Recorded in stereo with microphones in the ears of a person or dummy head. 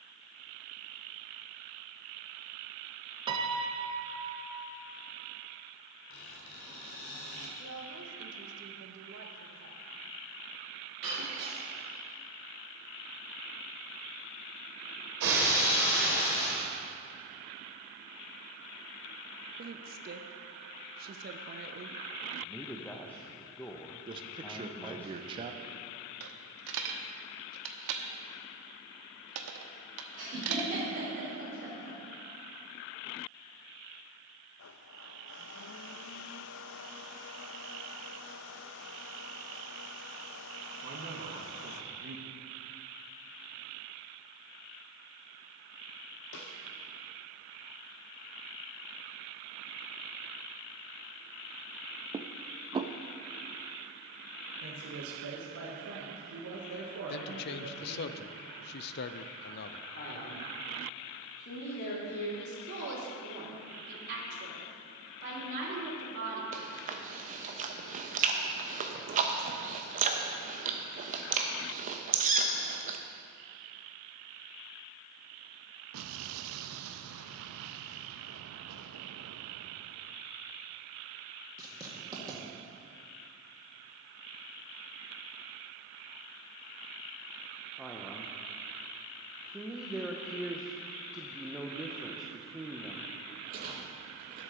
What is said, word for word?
We are most interested in the delightful fact. Thanks, Dick, she said quietly. Meet a guy at the door. Just picture it, my dear chap. Nancy was faced by a friend. He was therefore... Then to change the subject, she started another. Hi, Anna. To me, there appeared a soulless form, the actual. By uniting with the body... Hi, Anna. To me, there appears to be no difference between them.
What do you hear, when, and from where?
3.3 s a piano: 25° right (ahead or behind), 0.7 m
6.1 s a squeak: 60° left (ahead or behind), 1.5 m
7.6 s a woman speaking: 60° right (ahead or behind), 1.3 m
11.0 s breaking glass: 55° right (ahead or behind), 3.5 m
15.2 s breaking glass: 60° right (ahead or behind), 1.5 m
19.6 s a woman speaking: 45° right (ahead or behind), 0.7 m
22.4 s a man speaking: 5° left (ahead or behind), 0.8 m
24.1 s a man speaking: 25° right (ahead or behind), 0.8 m
26.2 s a dropped coin: 65° right (ahead or behind), 1.0 m
30.2 s a giggle: 45° right (ahead or behind), 5 m
34.6 s a blender: 60° left (ahead or behind), 0.6 m
40.8 s a man speaking: 50° right (ahead or behind), 1.2 m
46.3 s a snare drum: 65° left (ahead or behind), 1.1 m
52.1 s dishes clattering: 20° right (ahead or behind), 0.6 m
54.6 s a man speaking: 65° right (ahead or behind), 1.4 m
57.1 s a man speaking: 55° left (ahead or behind), 0.5 m
60.0 s a man speaking: 40° left (ahead or behind), 3 m
62.4 s a woman speaking: 60° right (ahead or behind), 4 m
66.5 s chewing: 40° right (ahead or behind), 0.9 m
75.9 s an explosion: 75° right (ahead or behind), 0.7 m
81.6 s writing: 20° right (ahead or behind), 2 m
87.8 s a man speaking: 5° right (ahead or behind), 0.6 m
93.4 s a rattle: 45° right (ahead or behind), 3 m